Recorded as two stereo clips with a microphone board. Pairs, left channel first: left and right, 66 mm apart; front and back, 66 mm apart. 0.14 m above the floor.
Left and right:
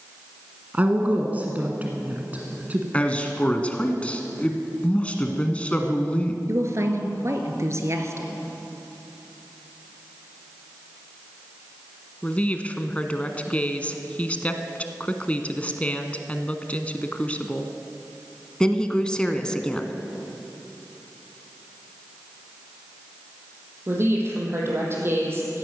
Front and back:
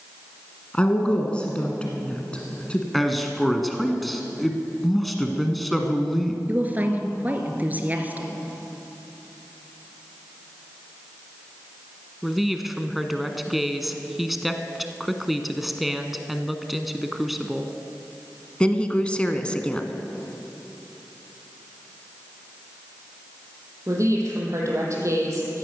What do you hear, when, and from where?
0.7 s a woman speaking: 55° right, 1.6 m
2.9 s a man speaking: 90° left, 1.6 m
6.5 s a woman speaking: 120° right, 1.9 m
12.2 s a woman speaking: 95° left, 1.1 m
18.6 s a woman speaking: 40° left, 1.1 m
23.9 s a woman speaking: 140° right, 4 m